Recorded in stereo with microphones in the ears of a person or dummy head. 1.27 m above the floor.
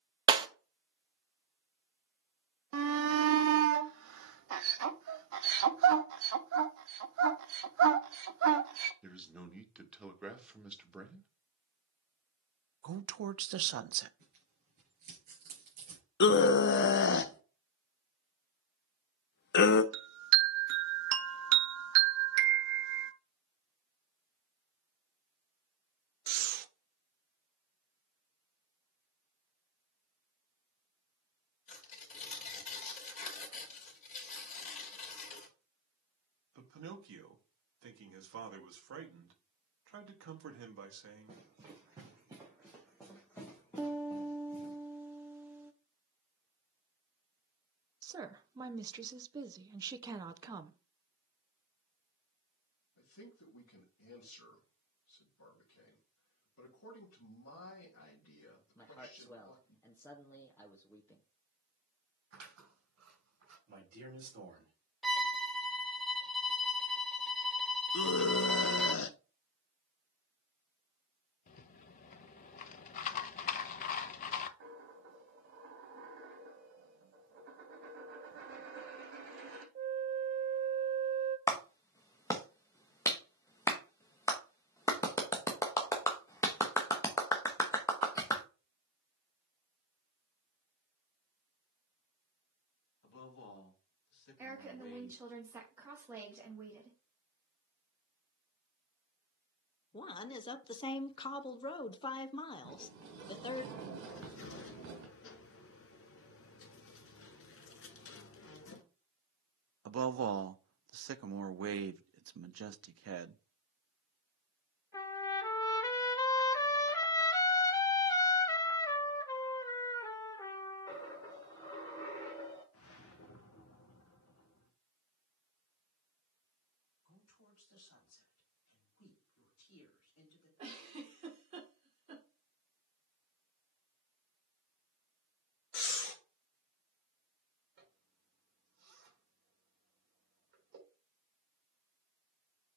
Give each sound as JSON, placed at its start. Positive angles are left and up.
{"t": 0.3, "sound": "breaking glass", "side_deg": -30, "distance_m": 0.8}
{"t": 2.7, "sound": "a shout", "side_deg": -65, "distance_m": 0.9}
{"t": 9.0, "sound": "a man speaking", "side_deg": -10, "distance_m": 1.4}
{"t": 12.8, "sound": "a woman speaking", "side_deg": -75, "distance_m": 0.5}
{"t": 14.2, "sound": "tearing paper", "side_deg": -35, "distance_m": 3.5}
{"t": 16.2, "sound": "a scream", "side_deg": 55, "distance_m": 0.6}
{"t": 19.9, "sound": "a chime", "side_deg": -75, "distance_m": 0.7}
{"t": 26.3, "sound": "breathing", "side_deg": -50, "distance_m": 0.7}
{"t": 31.7, "sound": "tearing paper", "side_deg": 35, "distance_m": 2.0}
{"t": 36.5, "sound": "a man speaking", "side_deg": -60, "distance_m": 1.5}
{"t": 41.3, "sound": "running footsteps", "side_deg": -25, "distance_m": 3.5}
{"t": 43.8, "sound": "a piano", "side_deg": -10, "distance_m": 0.6}
{"t": 48.0, "sound": "a woman speaking", "side_deg": -25, "distance_m": 0.7}
{"t": 53.0, "sound": "a man speaking", "side_deg": 70, "distance_m": 2.5}
{"t": 58.8, "sound": "a man speaking", "side_deg": 10, "distance_m": 0.9}
{"t": 62.3, "sound": "scissors", "side_deg": -70, "distance_m": 4.5}
{"t": 63.7, "sound": "a man speaking", "side_deg": -40, "distance_m": 4.0}
{"t": 65.0, "sound": "a violin", "side_deg": 0, "distance_m": 1.0}
{"t": 67.9, "sound": "a scream", "side_deg": 60, "distance_m": 0.7}
{"t": 71.5, "sound": "a rattle", "side_deg": 40, "distance_m": 0.6}
{"t": 74.6, "sound": "a dropped coin", "side_deg": -60, "distance_m": 2.5}
{"t": 79.8, "sound": "a flute", "side_deg": -30, "distance_m": 0.7}
{"t": 81.5, "sound": "a clap", "side_deg": 15, "distance_m": 0.9}
{"t": 93.0, "sound": "a man speaking", "side_deg": 60, "distance_m": 2.5}
{"t": 94.4, "sound": "a woman speaking", "side_deg": -5, "distance_m": 1.9}
{"t": 99.9, "sound": "a woman speaking", "side_deg": 20, "distance_m": 0.7}
{"t": 102.6, "sound": "a sliding door", "side_deg": -70, "distance_m": 3.0}
{"t": 104.1, "sound": "a cupboard door", "side_deg": 60, "distance_m": 1.0}
{"t": 109.8, "sound": "a man speaking", "side_deg": -70, "distance_m": 0.6}
{"t": 114.9, "sound": "a trumpet", "side_deg": 20, "distance_m": 0.6}
{"t": 120.9, "sound": "a dropped coin", "side_deg": 20, "distance_m": 1.5}
{"t": 122.7, "sound": "a whoosh", "side_deg": 70, "distance_m": 1.2}
{"t": 127.0, "sound": "a woman speaking", "side_deg": 80, "distance_m": 3.0}
{"t": 130.6, "sound": "a giggle", "side_deg": -25, "distance_m": 1.7}
{"t": 135.7, "sound": "breathing", "side_deg": 65, "distance_m": 1.7}
{"t": 137.8, "sound": "a zipper", "side_deg": -55, "distance_m": 3.5}